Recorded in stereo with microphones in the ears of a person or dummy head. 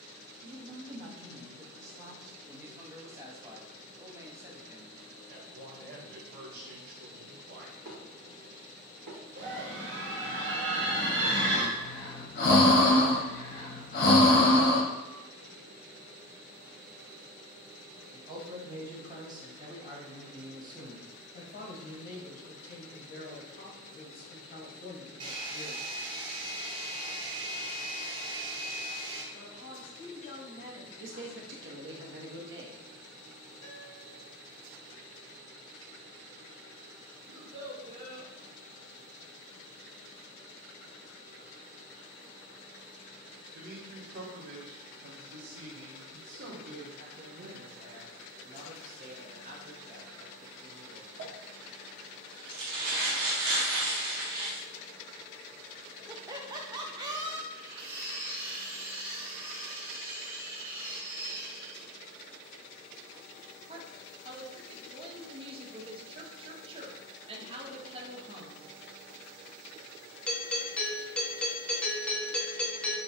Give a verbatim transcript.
You want the nothing that stops. When these hunger was satisfied, the old man said to him, at one end it first seems to be quiet. Ultimate major premise in every argument being assumed. My father's new neighbors would take a barrel of hot goods in California for next year. This day particularly has been a good day. Dmitry Prokofiev comes to see me. It's so good. I've been living there. Now to stay at an average depth of fifteen years.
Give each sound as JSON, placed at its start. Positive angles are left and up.
{"t": 0.4, "sound": "a woman speaking", "side_deg": -65, "distance_m": 1.1}
{"t": 2.5, "sound": "a man speaking", "side_deg": -15, "distance_m": 0.9}
{"t": 5.3, "sound": "a man speaking", "side_deg": -65, "distance_m": 1.3}
{"t": 7.8, "sound": "dishes clattering", "side_deg": -65, "distance_m": 1.7}
{"t": 9.4, "sound": "a scream", "side_deg": -75, "distance_m": 1.5}
{"t": 11.8, "sound": "breathing", "side_deg": 60, "distance_m": 1.1}
{"t": 18.1, "sound": "a man speaking", "side_deg": -25, "distance_m": 1.4}
{"t": 21.3, "sound": "a woman speaking", "side_deg": 55, "distance_m": 1.5}
{"t": 25.2, "sound": "a hair dryer", "side_deg": -25, "distance_m": 1.2}
{"t": 29.3, "sound": "a woman speaking", "side_deg": 50, "distance_m": 2.0}
{"t": 31.0, "sound": "a man speaking", "side_deg": -65, "distance_m": 1.0}
{"t": 33.6, "sound": "a guitar", "side_deg": 55, "distance_m": 1.8}
{"t": 37.2, "sound": "a child speaking", "side_deg": -30, "distance_m": 1.3}
{"t": 43.5, "sound": "a man speaking", "side_deg": -60, "distance_m": 1.2}
{"t": 47.0, "sound": "a man speaking", "side_deg": -45, "distance_m": 1.4}
{"t": 51.2, "sound": "crumpling", "side_deg": -70, "distance_m": 1.2}
{"t": 56.1, "sound": "laughter", "side_deg": -25, "distance_m": 0.5}
{"t": 57.5, "sound": "cutlery clinking", "side_deg": -10, "distance_m": 1.4}
{"t": 63.7, "sound": "a woman speaking", "side_deg": -30, "distance_m": 1.0}
{"t": 70.3, "sound": "a doorbell", "side_deg": 5, "distance_m": 0.7}